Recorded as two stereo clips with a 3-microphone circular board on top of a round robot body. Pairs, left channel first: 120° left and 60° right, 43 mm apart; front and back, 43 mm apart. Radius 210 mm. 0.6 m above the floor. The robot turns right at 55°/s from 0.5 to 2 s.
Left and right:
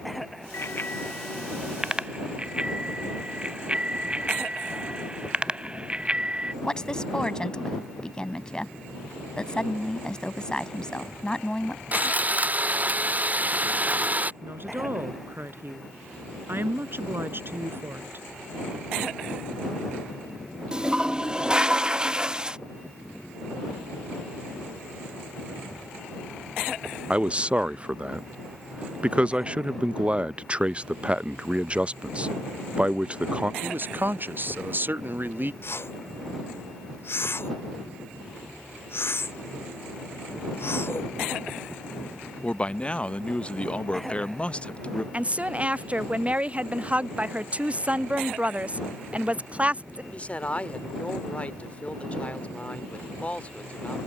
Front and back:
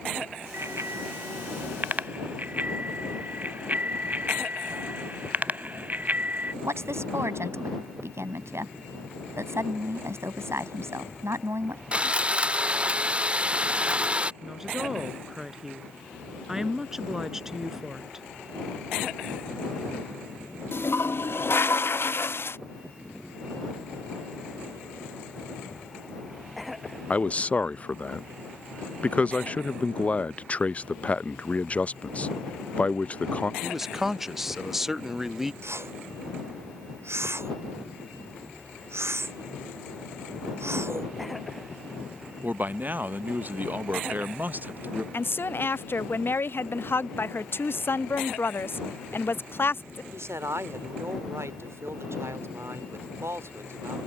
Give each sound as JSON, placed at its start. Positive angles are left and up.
{"t": 0.5, "sound": "a bicycle bell", "azimuth_deg": 150}
{"t": 6.6, "sound": "a woman speaking", "azimuth_deg": -170}
{"t": 11.9, "sound": "sawing", "azimuth_deg": -115}
{"t": 14.4, "sound": "a woman speaking", "azimuth_deg": -100}
{"t": 20.7, "sound": "a toilet flushing", "azimuth_deg": 10}
{"t": 27.1, "sound": "a man speaking", "azimuth_deg": -25}
{"t": 33.6, "sound": "a man speaking", "azimuth_deg": -100}
{"t": 35.6, "sound": "a whoosh", "azimuth_deg": 155}
{"t": 42.4, "sound": "a man speaking", "azimuth_deg": 170}
{"t": 45.1, "sound": "a woman speaking", "azimuth_deg": -5}
{"t": 50.1, "sound": "a man speaking", "azimuth_deg": 180}